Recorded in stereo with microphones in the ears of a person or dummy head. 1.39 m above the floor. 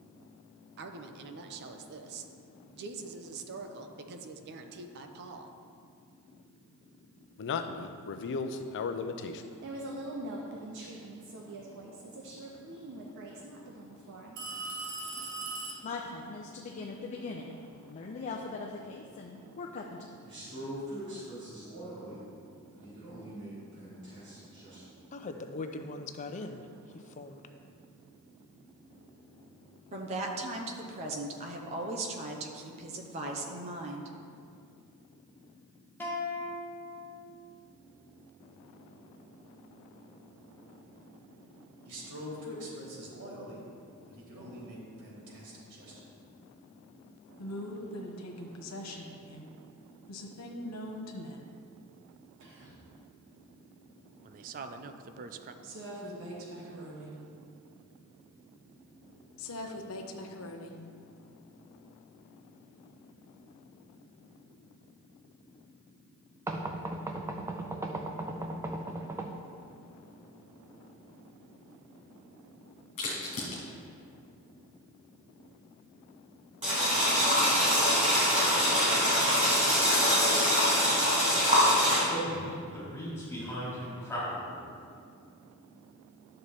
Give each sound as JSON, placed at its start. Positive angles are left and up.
{"t": 0.8, "sound": "a woman speaking", "side_deg": -55, "distance_m": 1.0}
{"t": 7.4, "sound": "a man speaking", "side_deg": 65, "distance_m": 0.7}
{"t": 9.6, "sound": "a woman speaking", "side_deg": -65, "distance_m": 0.8}
{"t": 14.4, "sound": "a phone ringing", "side_deg": -65, "distance_m": 2.0}
{"t": 15.8, "sound": "a woman speaking", "side_deg": 40, "distance_m": 0.6}
{"t": 20.2, "sound": "a man speaking", "side_deg": -70, "distance_m": 3.5}
{"t": 25.1, "sound": "a woman speaking", "side_deg": 45, "distance_m": 0.7}
{"t": 29.9, "sound": "a woman speaking", "side_deg": -35, "distance_m": 0.7}
{"t": 36.0, "sound": "a guitar", "side_deg": 10, "distance_m": 1.6}
{"t": 41.9, "sound": "a man speaking", "side_deg": -65, "distance_m": 4.0}
{"t": 47.4, "sound": "a woman speaking", "side_deg": 85, "distance_m": 1.5}
{"t": 52.4, "sound": "whispering", "side_deg": -70, "distance_m": 2.0}
{"t": 54.2, "sound": "a man speaking", "side_deg": -45, "distance_m": 0.6}
{"t": 55.6, "sound": "a woman speaking", "side_deg": -70, "distance_m": 2.0}
{"t": 59.4, "sound": "a woman speaking", "side_deg": 75, "distance_m": 1.2}
{"t": 66.5, "sound": "knocking", "side_deg": -15, "distance_m": 0.5}
{"t": 73.0, "sound": "a crack", "side_deg": 35, "distance_m": 2.0}
{"t": 76.6, "sound": "boiling", "side_deg": -30, "distance_m": 3.0}
{"t": 82.1, "sound": "a man speaking", "side_deg": 15, "distance_m": 3.5}